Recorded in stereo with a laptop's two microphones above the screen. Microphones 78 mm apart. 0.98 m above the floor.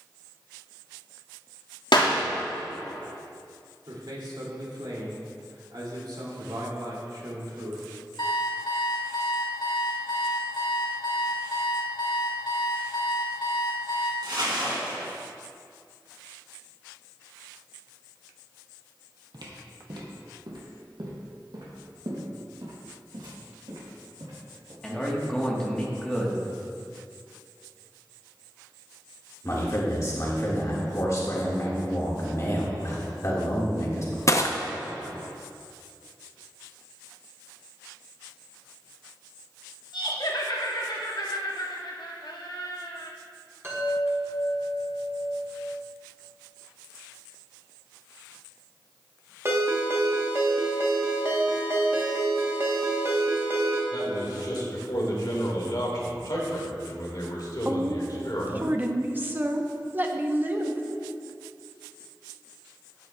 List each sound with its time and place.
1.9 s a clap: 70° left (ahead or behind), 1.9 m
3.9 s a man speaking: 65° right (ahead or behind), 2.5 m
8.2 s an alarm clock: 85° left, 2 m
14.2 s crumpling: 65° right (ahead or behind), 3.5 m
19.3 s footsteps: 60° right (ahead or behind), 1.8 m; by 24.7 s 70° right (ahead or behind), 4.5 m
24.8 s a man speaking: 10° left (ahead or behind), 1.2 m
29.4 s a man speaking: 40° left (ahead or behind), 1.7 m
34.3 s crushing: 40° left (ahead or behind), 0.7 m
39.9 s laughter: 65° left (ahead or behind), 1.9 m
43.6 s a chime: 30° right (ahead or behind), 3.5 m
49.5 s a ringtone: 35° right (ahead or behind), 1.1 m
53.9 s a man speaking: 55° left (ahead or behind), 1.7 m
57.6 s a woman speaking: 25° right (ahead or behind), 0.7 m